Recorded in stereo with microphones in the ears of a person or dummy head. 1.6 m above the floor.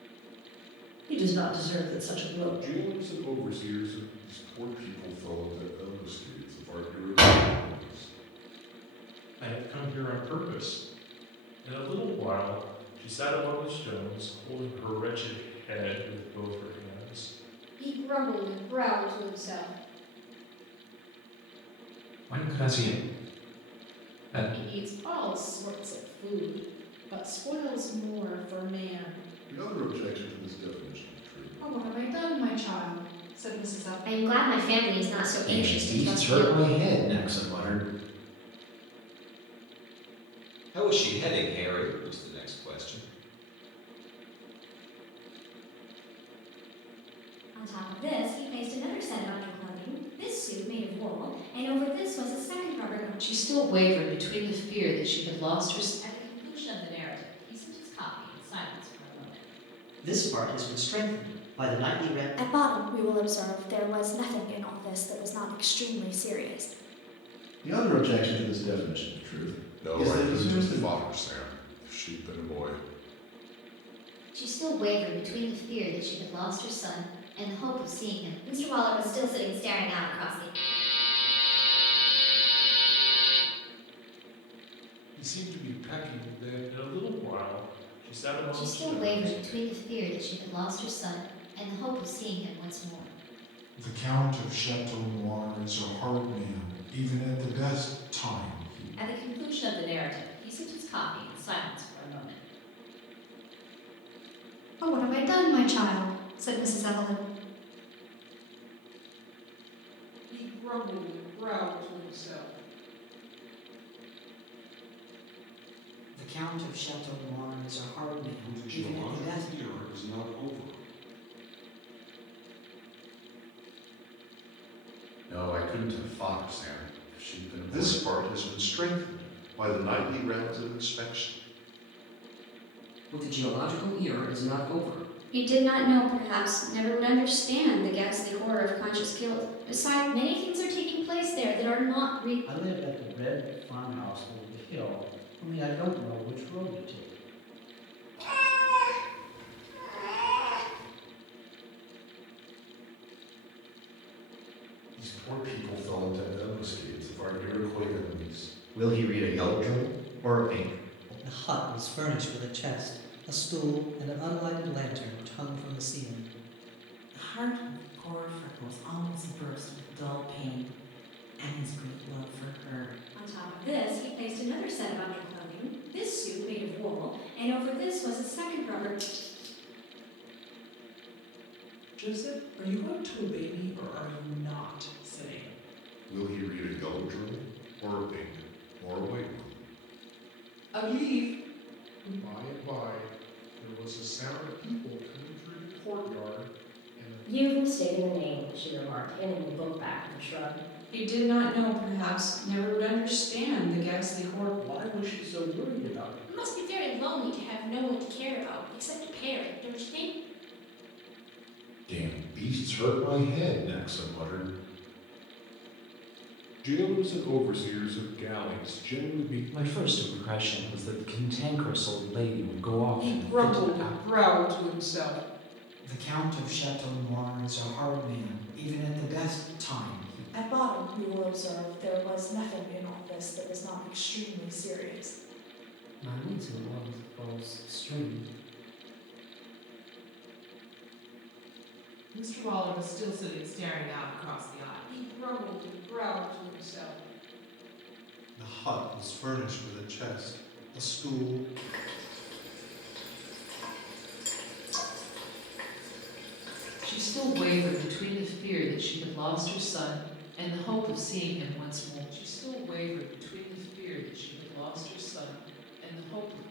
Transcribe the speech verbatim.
He does not deserve that such a blow. Jailers and overseers and these poor people fell into ambuscades of our irresponsibilities. I have come here on purpose. In a little while, she sat among the stones, holding her wretched head with both her hands. He grumbled and growled to himself. When could I see him? Uh, he eats all sorts of food, but spoils more for man. Another objection to this definition of true. Oh, what have I done, my child? Said Missus Up. I am glad my family is not so anxious to trust you. Turn my head, Nexon muttered. How is she heading, Harry? Was the next question. On top of this, he placed another set of underclothing, this suit made of wool, and over this was a second rubber coat. She still wavered between the fear that she had lost her... At the conclusion of the narrative, he sipped his coffee in silence for a moment. This part has been strengthened by the nightly read... At bottom, we will observe there was nothing in all this that was not extremely serious. The other objection to this definition of truth no, is right, that it was the father, Sam. She'd been a boy. She still wavered between the fear that she had lost her son and the hope of seeing him. Mister Waller was still sitting staring out across the... He seemed to be pecking, then in a little while, she sat among She still wavered between the fear that she had lost her son and the hope of seeing him once more. The Count of Chateau Noir is a hard man, even at the best time. He... At the conclusion of the narrative, he sipped his coffee in silence for a moment. Oh, what have I done, my child? Said Missus Evelyn. He grumbled and growled to himself. The Count of Chateau Noir is a hard man, even at the best year is not over. No, I couldn't have fought Sam. She'd been this part has been strengthened by the nightly rounds of inspection. But the geological era is not over. He did not know, perhaps, never would understand the ghastly horror of conscious guilt. Besides, many things are taking place there that are not re- I live at the red farmhouse over the hill, only I don't know which road to take. These poor people fell into ambuscades of our Iroquois enemies. Will he read a yellow journal or a pink? The hut was furnished with a chest, a stool, and an unlighted lantern which hung from the ceiling. The heart of poor Freckles almost burst with dull pain, and his great love for her. On top of this, he placed another set of underclothing, this suit made of wool, and over this was a second rubber. Joseph, are you going to obey me, or are you not sitting? Will he read a yellow journal, or a pink, or a white one? I leave. By and by, there was a sound of people coming through the courtyard, and... You've mistaken the name, she remarked, handing the book back with a shrug. He did not know, perhaps, never would understand the ghastly horror. Why was she so worried about it? It must be very lonely to have no one to care about, except a parent, don't you think? Damn beasts hurt my head, Nexon muttered. Jailers and overseers of galleys generally be... My first impression was that the cantankerous old lady would go off he and... He grumbled and growled to himself. The Count of Chateau Noir is a hard man, even at the best time. He... At bottom, you will observe there was nothing in all this that was not extremely serious. My winter was extreme. Mister Waller was still sitting staring out across the aisle. He grumbled and growled to himself. The hut was furnished with a chest, a stool. She still wavered between the fear that she had lost her son and the hope of seeing him once more. She still wavered between the fear that she had lost her son and the hope of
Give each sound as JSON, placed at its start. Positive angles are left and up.
{"t": 1.1, "sound": "a woman speaking", "side_deg": -45, "distance_m": 0.8}
{"t": 2.6, "sound": "a man speaking", "side_deg": -25, "distance_m": 0.9}
{"t": 4.2, "sound": "a man speaking", "side_deg": 65, "distance_m": 1.5}
{"t": 7.2, "sound": "a door slam", "side_deg": -30, "distance_m": 1.0}
{"t": 9.4, "sound": "a man speaking", "side_deg": 85, "distance_m": 1.6}
{"t": 11.6, "sound": "a man speaking", "side_deg": 30, "distance_m": 0.7}
{"t": 17.8, "sound": "a woman speaking", "side_deg": -5, "distance_m": 0.9}
{"t": 22.3, "sound": "a man speaking", "side_deg": 65, "distance_m": 1.7}
{"t": 24.5, "sound": "a woman speaking", "side_deg": -35, "distance_m": 0.7}
{"t": 29.5, "sound": "a man speaking", "side_deg": -70, "distance_m": 0.8}
{"t": 31.6, "sound": "a woman speaking", "side_deg": 60, "distance_m": 1.6}
{"t": 34.0, "sound": "a woman speaking", "side_deg": -50, "distance_m": 0.7}
{"t": 35.5, "sound": "a man speaking", "side_deg": -20, "distance_m": 0.7}
{"t": 40.7, "sound": "a man speaking", "side_deg": 40, "distance_m": 0.8}
{"t": 47.5, "sound": "a woman speaking", "side_deg": 10, "distance_m": 1.0}
{"t": 53.2, "sound": "a woman speaking", "side_deg": 40, "distance_m": 1.1}
{"t": 56.0, "sound": "a woman speaking", "side_deg": 40, "distance_m": 1.1}
{"t": 60.0, "sound": "a man speaking", "side_deg": -70, "distance_m": 0.8}
{"t": 62.4, "sound": "a woman speaking", "side_deg": 60, "distance_m": 0.5}
{"t": 67.6, "sound": "a man speaking", "side_deg": 45, "distance_m": 1.4}
{"t": 69.8, "sound": "a man speaking", "side_deg": 20, "distance_m": 0.5}
{"t": 74.3, "sound": "a woman speaking", "side_deg": -15, "distance_m": 1.3}
{"t": 78.5, "sound": "a woman speaking", "side_deg": -5, "distance_m": 1.3}
{"t": 80.5, "sound": "a buzzer", "side_deg": 35, "distance_m": 0.6}
{"t": 85.2, "sound": "a man speaking", "side_deg": 85, "distance_m": 0.7}
{"t": 86.7, "sound": "a man speaking", "side_deg": 50, "distance_m": 0.6}
{"t": 88.5, "sound": "a woman speaking", "side_deg": 75, "distance_m": 1.8}
{"t": 93.8, "sound": "a man speaking", "side_deg": 65, "distance_m": 1.6}
{"t": 99.0, "sound": "a woman speaking", "side_deg": 55, "distance_m": 0.9}
{"t": 104.8, "sound": "a woman speaking", "side_deg": 80, "distance_m": 0.8}
{"t": 110.3, "sound": "a woman speaking", "side_deg": -20, "distance_m": 0.6}
{"t": 116.1, "sound": "a man speaking", "side_deg": 65, "distance_m": 1.0}
{"t": 118.4, "sound": "a man speaking", "side_deg": -40, "distance_m": 1.0}
{"t": 125.3, "sound": "a man speaking", "side_deg": 5, "distance_m": 1.0}
{"t": 127.7, "sound": "a man speaking", "side_deg": -30, "distance_m": 0.6}
{"t": 133.1, "sound": "a man speaking", "side_deg": 70, "distance_m": 1.9}
{"t": 135.3, "sound": "a woman speaking", "side_deg": -60, "distance_m": 0.8}
{"t": 140.1, "sound": "a woman speaking", "side_deg": 20, "distance_m": 0.6}
{"t": 142.4, "sound": "a man speaking", "side_deg": 40, "distance_m": 1.2}
{"t": 148.2, "sound": "a cat meowing", "side_deg": -20, "distance_m": 1.5}
{"t": 155.0, "sound": "a man speaking", "side_deg": 70, "distance_m": 1.7}
{"t": 158.8, "sound": "a man speaking", "side_deg": -10, "distance_m": 0.6}
{"t": 161.2, "sound": "a man speaking", "side_deg": -35, "distance_m": 0.6}
{"t": 167.1, "sound": "a woman speaking", "side_deg": 35, "distance_m": 0.9}
{"t": 173.2, "sound": "a woman speaking", "side_deg": 55, "distance_m": 1.0}
{"t": 179.0, "sound": "a crack", "side_deg": 35, "distance_m": 0.5}
{"t": 182.0, "sound": "a woman speaking", "side_deg": 65, "distance_m": 1.0}
{"t": 186.1, "sound": "a man speaking", "side_deg": 50, "distance_m": 0.6}
{"t": 190.7, "sound": "a woman speaking", "side_deg": 70, "distance_m": 1.6}
{"t": 192.2, "sound": "a man speaking", "side_deg": 40, "distance_m": 0.8}
{"t": 197.3, "sound": "a woman speaking", "side_deg": 65, "distance_m": 1.3}
{"t": 200.9, "sound": "a woman speaking", "side_deg": 75, "distance_m": 1.3}
{"t": 204.6, "sound": "a woman speaking", "side_deg": -20, "distance_m": 0.5}
{"t": 206.3, "sound": "a woman speaking", "side_deg": 80, "distance_m": 1.2}
{"t": 211.9, "sound": "a man speaking", "side_deg": 70, "distance_m": 1.3}
{"t": 216.6, "sound": "a man speaking", "side_deg": 20, "distance_m": 0.6}
{"t": 219.5, "sound": "a woman speaking", "side_deg": -15, "distance_m": 0.5}
{"t": 223.0, "sound": "a woman speaking", "side_deg": 60, "distance_m": 0.7}
{"t": 225.8, "sound": "a man speaking", "side_deg": 70, "distance_m": 1.4}
{"t": 230.3, "sound": "a woman speaking", "side_deg": 70, "distance_m": 1.2}
{"t": 236.0, "sound": "a man speaking", "side_deg": 25, "distance_m": 1.2}
{"t": 242.1, "sound": "a woman speaking", "side_deg": -70, "distance_m": 1.1}
{"t": 244.9, "sound": "a woman speaking", "side_deg": 10, "distance_m": 1.1}
{"t": 248.4, "sound": "a man speaking", "side_deg": 55, "distance_m": 0.9}
{"t": 251.6, "sound": "a running tap", "side_deg": 10, "distance_m": 0.8}
{"t": 256.8, "sound": "a woman speaking", "side_deg": 10, "distance_m": 0.9}
{"t": 262.1, "sound": "a woman speaking", "side_deg": 75, "distance_m": 1.3}